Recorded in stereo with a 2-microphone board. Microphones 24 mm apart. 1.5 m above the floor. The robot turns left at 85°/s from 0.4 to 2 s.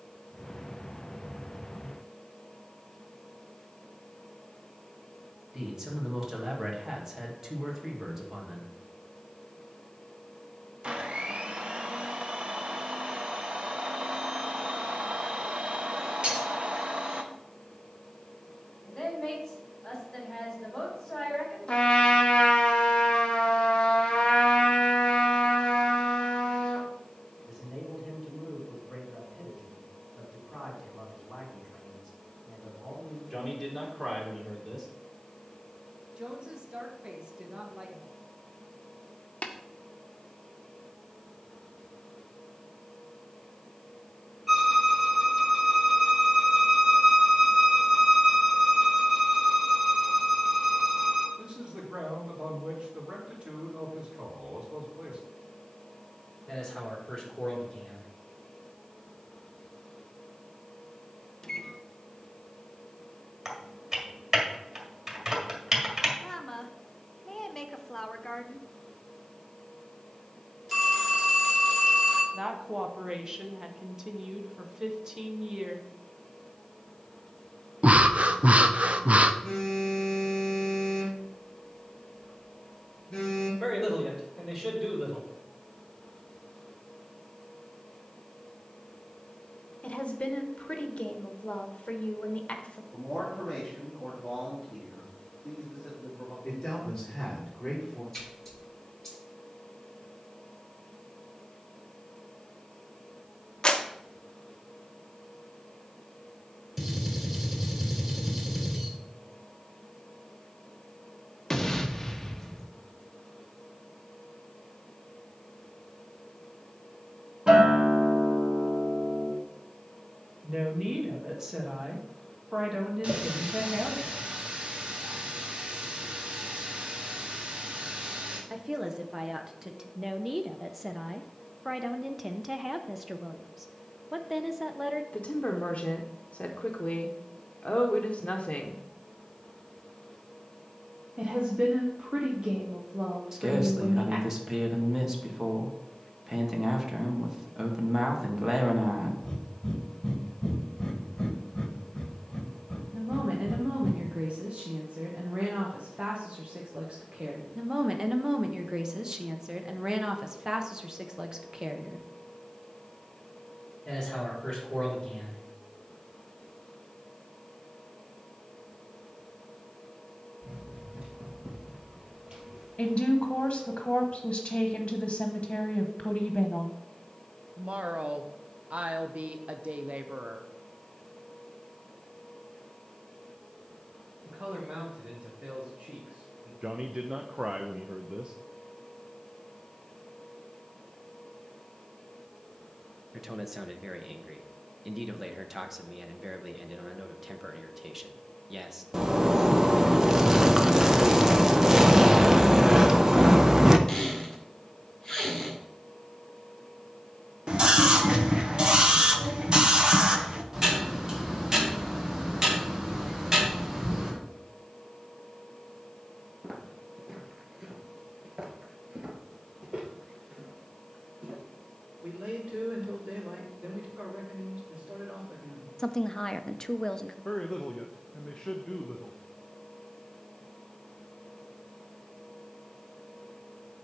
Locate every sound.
5.5 s a man speaking: 20° right (ahead or behind), 2.5 m
10.8 s a blender: 50° right (ahead or behind), 1.0 m
16.2 s breaking glass: 50° right (ahead or behind), 2 m
18.8 s a woman speaking: 10° left (ahead or behind), 5 m
21.7 s a trumpet: 45° left (ahead or behind), 1.3 m
27.4 s a man speaking: centre (ahead or behind), 4.5 m
33.3 s a man speaking: 5° right (ahead or behind), 3.5 m
36.2 s a woman speaking: 40° right (ahead or behind), 1.4 m
39.4 s tapping: 70° left (ahead or behind), 0.9 m
44.5 s a violin: 10° right (ahead or behind), 3 m
51.4 s a man speaking: 55° right (ahead or behind), 3 m
56.5 s a man speaking: 20° left (ahead or behind), 3.5 m
61.4 s a microwave: 25° left (ahead or behind), 0.5 m
63.5 s typing on a keyboard: 25° right (ahead or behind), 1.9 m
66.2 s a woman speaking: 20° left (ahead or behind), 0.9 m
70.7 s a phone ringing: 5° right (ahead or behind), 2.5 m
72.3 s a woman speaking: 25° right (ahead or behind), 1.2 m
77.8 s breathing: 75° right (ahead or behind), 0.5 m
79.4 s a phone buzzing: 40° left (ahead or behind), 4 m
83.6 s a man speaking: 5° right (ahead or behind), 4.5 m
89.8 s a woman speaking: 65° left (ahead or behind), 1.2 m
92.9 s a man speaking: 20° left (ahead or behind), 3 m
96.4 s a man speaking: 20° left (ahead or behind), 4 m
98.1 s a splash: 10° left (ahead or behind), 4.5 m
103.6 s a clap: 35° left (ahead or behind), 0.8 m
106.8 s a gunshot: 15° right (ahead or behind), 2.5 m
111.5 s an explosion: 20° left (ahead or behind), 0.7 m
117.5 s a guitar: 40° right (ahead or behind), 3 m
120.4 s a woman speaking: 20° right (ahead or behind), 1.8 m
123.0 s a running tap: 60° right (ahead or behind), 1.7 m
128.5 s a woman speaking: 25° right (ahead or behind), 0.9 m
129.9 s a woman speaking: 10° right (ahead or behind), 0.5 m
135.1 s a woman speaking: 65° left (ahead or behind), 0.8 m
141.2 s a woman speaking: 55° right (ahead or behind), 1.0 m
143.3 s a man speaking: 20° right (ahead or behind), 1.7 m
149.2 s breathing: 25° left (ahead or behind), 1.1 m
152.9 s a woman speaking: 65° right (ahead or behind), 1.3 m
157.6 s a woman speaking: 25° right (ahead or behind), 1.0 m
163.8 s a man speaking: 25° left (ahead or behind), 4 m
170.4 s running footsteps: 65° right (ahead or behind), 3.5 m; by 173.8 s 25° right (ahead or behind), 2.5 m
172.8 s a woman speaking: 60° left (ahead or behind), 1.0 m
177.6 s a woman speaking: 65° right (ahead or behind), 0.7 m
184.2 s a man speaking: 80° right, 1.6 m
186.6 s a man speaking: 40° right (ahead or behind), 0.6 m
193.1 s a man speaking: 10° right (ahead or behind), 0.9 m
198.9 s a zipper: 25° right (ahead or behind), 0.6 m
203.9 s a squeak: 20° left (ahead or behind), 3 m
207.5 s a scream: 40° right (ahead or behind), 1.3 m
210.5 s ticking: 25° right (ahead or behind), 1.8 m
216.4 s footsteps: centre (ahead or behind), 2.0 m; by 221.4 s 55° right (ahead or behind), 3 m
222.0 s a man speaking: 75° right (ahead or behind), 3 m
225.8 s a woman speaking: 25° left (ahead or behind), 0.6 m
227.2 s a man speaking: 30° left (ahead or behind), 0.6 m